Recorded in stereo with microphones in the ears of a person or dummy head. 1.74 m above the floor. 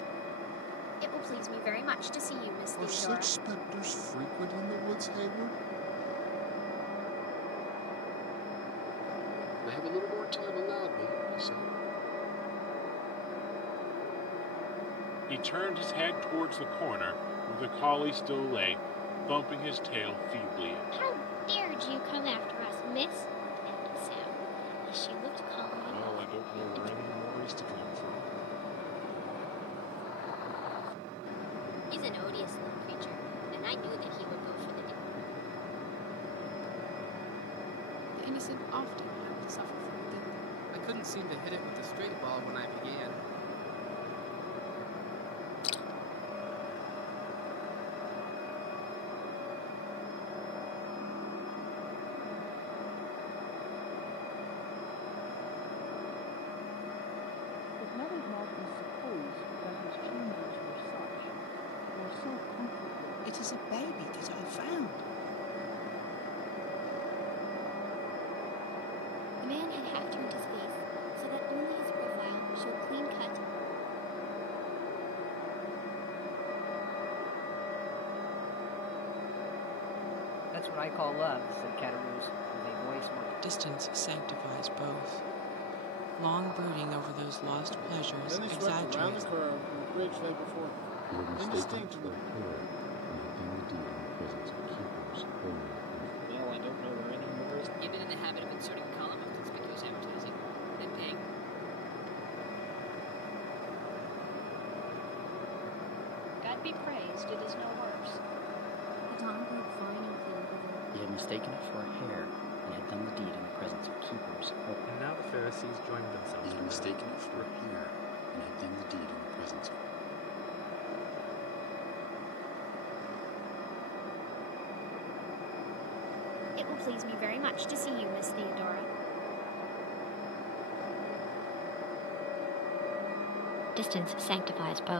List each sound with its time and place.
1.0 s a woman speaking: 55° left (ahead or behind)
2.8 s a man speaking: 55° right (ahead or behind)
9.6 s a man speaking: 5° left (ahead or behind)
15.3 s a man speaking: 10° left (ahead or behind)
20.9 s a woman speaking: 40° left (ahead or behind)
25.9 s a man speaking: 65° left (ahead or behind)
31.9 s a woman speaking: 80° left
38.1 s a woman speaking: 75° right (ahead or behind)
40.7 s a man speaking: 55° right (ahead or behind)
45.6 s dripping: 35° left (ahead or behind)
57.8 s a woman speaking: 20° left (ahead or behind)
63.2 s a man speaking: 80° left
69.4 s a woman speaking: 45° right (ahead or behind)
80.5 s a man speaking: 10° left (ahead or behind)
83.4 s a woman speaking: 80° right
88.3 s a man speaking: 35° right (ahead or behind)
91.1 s a man speaking: 25° right (ahead or behind)
96.3 s a man speaking: 45° right (ahead or behind)
97.8 s a man speaking: 70° right (ahead or behind)
106.4 s a woman speaking: 45° right (ahead or behind)
109.1 s a woman speaking: 70° right (ahead or behind)
110.9 s a man speaking: 10° right (ahead or behind)
114.9 s a man speaking: 90° left
116.4 s a man speaking: 80° left
126.6 s a woman speaking: 30° right (ahead or behind)
133.8 s a woman speaking: 5° right (ahead or behind)